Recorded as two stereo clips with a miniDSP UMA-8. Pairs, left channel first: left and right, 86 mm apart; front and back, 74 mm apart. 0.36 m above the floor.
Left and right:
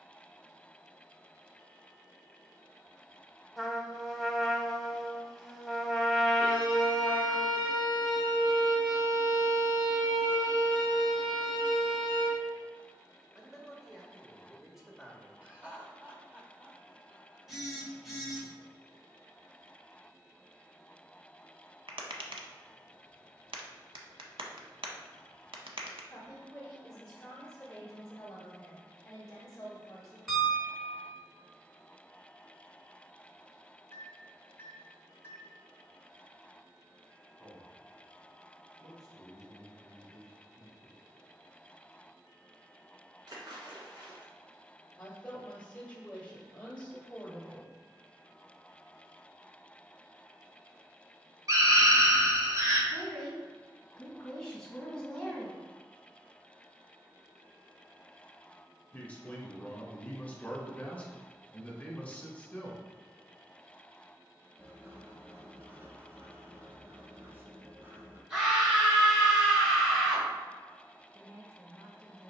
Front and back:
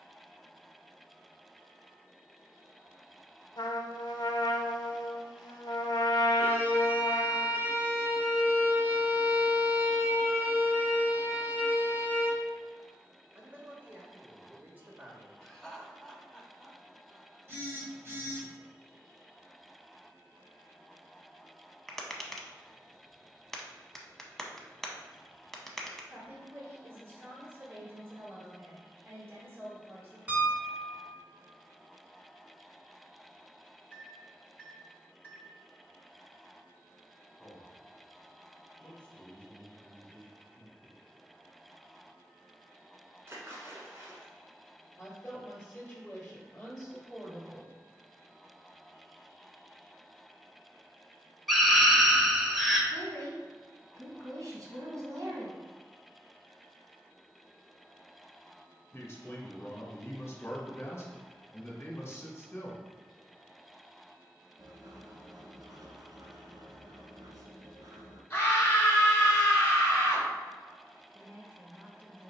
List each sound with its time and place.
3.6 s a trumpet: straight ahead, 0.6 m
6.4 s a violin: 115° right, 1.1 m
13.3 s a man speaking: 170° right, 1.0 m
15.4 s laughter: 70° right, 1.0 m
17.5 s a phone buzzing: 175° right, 1.2 m
21.9 s tapping: 85° right, 0.7 m
26.1 s a woman speaking: 160° left, 1.1 m
30.3 s a piano: straight behind, 1.3 m
33.9 s a microwave: 60° left, 1.0 m
37.4 s a man speaking: 70° right, 1.3 m
43.3 s a splash: 125° right, 1.7 m
45.0 s a woman speaking: 30° left, 1.2 m
51.5 s a scream: 95° right, 1.1 m
52.9 s a woman speaking: 175° right, 1.8 m
58.9 s a man speaking: 25° left, 1.0 m
64.6 s writing: 155° right, 1.1 m
68.3 s a scream: 30° right, 1.6 m
71.1 s a woman speaking: 125° right, 1.2 m